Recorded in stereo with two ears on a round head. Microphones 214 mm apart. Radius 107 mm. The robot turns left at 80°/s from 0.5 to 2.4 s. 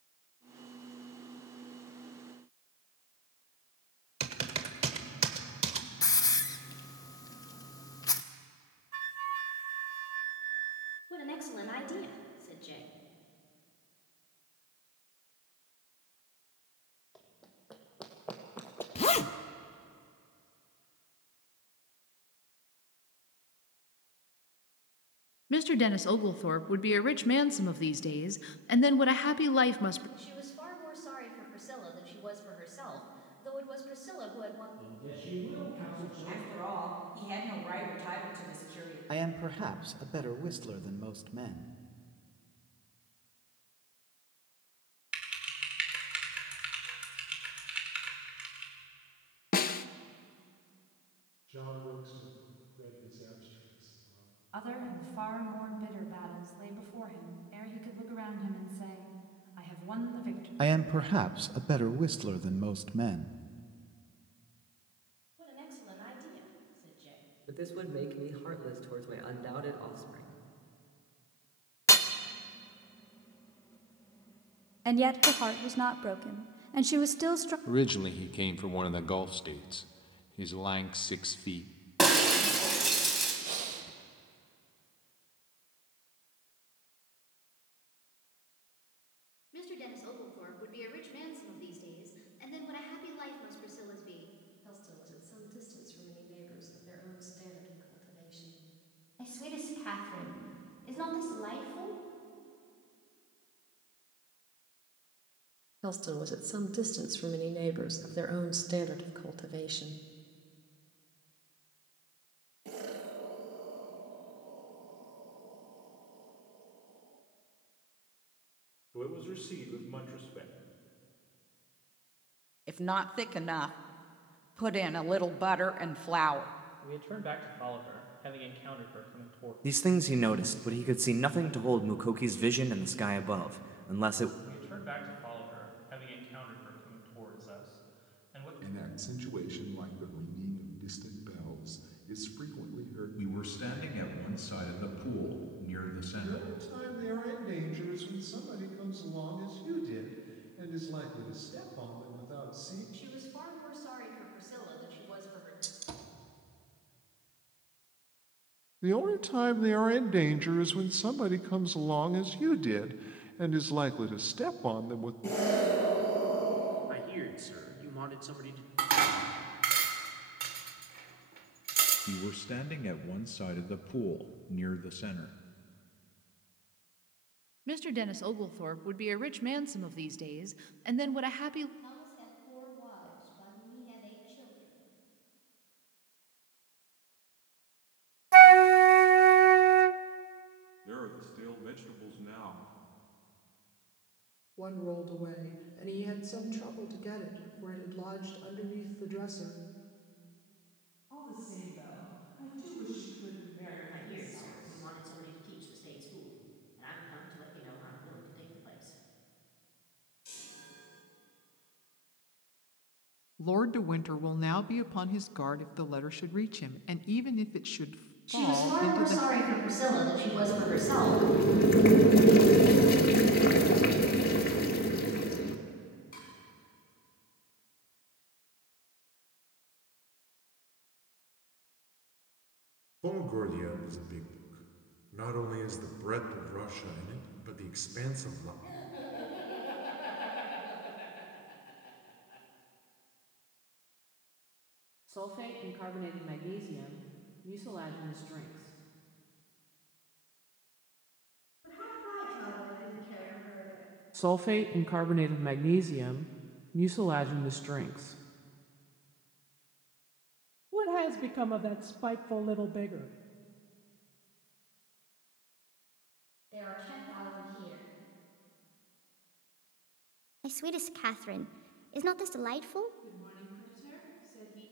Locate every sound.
4.2 s typing on a keyboard: 25° right (ahead or behind), 1.3 m
6.0 s a hiss: 15° left (ahead or behind), 0.7 m
8.9 s a flute: 80° right, 1.3 m
11.1 s a woman speaking: 40° left (ahead or behind), 3 m
17.1 s running footsteps: centre (ahead or behind), 2.5 m; by 18.9 s 10° left (ahead or behind), 1.7 m
18.9 s a zipper: 25° left (ahead or behind), 0.5 m
25.5 s a woman speaking: 50° left (ahead or behind), 0.5 m
30.2 s a woman speaking: centre (ahead or behind), 4.5 m
34.8 s a man speaking: 25° right (ahead or behind), 9.5 m
36.2 s a woman speaking: 10° right (ahead or behind), 9 m
39.1 s a man speaking: 20° right (ahead or behind), 1.1 m
45.1 s typing on a keyboard: 5° right (ahead or behind), 2.5 m
49.5 s a snare drum: 40° left (ahead or behind), 0.6 m
51.5 s a man speaking: 60° right (ahead or behind), 4 m
54.5 s a woman speaking: 80° right, 5 m
60.6 s a man speaking: 20° right (ahead or behind), 0.7 m
65.4 s a woman speaking: 25° right (ahead or behind), 6 m
67.5 s a man speaking: 55° right (ahead or behind), 3 m
71.9 s hammering: 10° left (ahead or behind), 0.7 m
74.8 s a woman speaking: 15° right (ahead or behind), 0.7 m
77.7 s a man speaking: 20° left (ahead or behind), 0.5 m
82.0 s breaking glass: centre (ahead or behind), 3 m
83.4 s breathing: 35° right (ahead or behind), 1.7 m
89.5 s a woman speaking: 40° left (ahead or behind), 3.5 m
94.6 s a woman speaking: centre (ahead or behind), 9 m
99.2 s a woman speaking: 5° left (ahead or behind), 6 m
105.8 s a woman speaking: 20° right (ahead or behind), 1.3 m
112.7 s an explosion: 70° right (ahead or behind), 1.5 m
118.9 s a man speaking: 5° left (ahead or behind), 3.5 m
122.7 s a woman speaking: 5° right (ahead or behind), 0.6 m
126.8 s a man speaking: 30° right (ahead or behind), 1.4 m
129.6 s a man speaking: 10° right (ahead or behind), 0.8 m
134.4 s a man speaking: centre (ahead or behind), 4.5 m
138.6 s a man speaking: 65° right (ahead or behind), 2.5 m
143.2 s a man speaking: 65° left (ahead or behind), 1.9 m
146.2 s a man speaking: 55° right (ahead or behind), 3.5 m
152.9 s a woman speaking: 70° right (ahead or behind), 4.5 m
155.6 s a gunshot: 55° right (ahead or behind), 1.6 m
158.8 s a man speaking: 5° right (ahead or behind), 0.5 m
165.2 s an explosion: 10° left (ahead or behind), 8.5 m
166.9 s a man speaking: 65° right (ahead or behind), 2.5 m
168.8 s dishes clattering: 40° right (ahead or behind), 2 m
172.1 s a man speaking: 35° left (ahead or behind), 0.6 m
177.7 s a woman speaking: 35° right (ahead or behind), 0.6 m
181.8 s a woman speaking: 25° left (ahead or behind), 5.5 m
188.3 s a flute: 40° right (ahead or behind), 0.6 m
190.8 s a man speaking: 70° right (ahead or behind), 1.7 m
194.6 s a woman speaking: 15° left (ahead or behind), 3 m
201.1 s a woman speaking: 15° left (ahead or behind), 6.5 m
203.9 s a man speaking: 20° left (ahead or behind), 8.5 m
210.2 s a chime: 40° left (ahead or behind), 7.5 m
213.4 s a woman speaking: 70° left (ahead or behind), 0.5 m
218.3 s a woman speaking: 15° right (ahead or behind), 9 m
220.4 s boiling: 40° left (ahead or behind), 1.3 m
226.1 s dishes clattering: 40° left (ahead or behind), 5.5 m
233.0 s a man speaking: 45° right (ahead or behind), 3 m
238.6 s laughter: 40° left (ahead or behind), 7 m
245.1 s a woman speaking: 15° right (ahead or behind), 1.8 m
251.6 s a woman speaking: 65° left (ahead or behind), 5 m
254.1 s a woman speaking: 10° right (ahead or behind), 0.5 m
260.7 s a woman speaking: 20° right (ahead or behind), 0.7 m
266.5 s a woman speaking: 30° right (ahead or behind), 5.5 m
270.4 s a woman speaking: 40° right (ahead or behind), 0.5 m
273.0 s a woman speaking: 30° left (ahead or behind), 9 m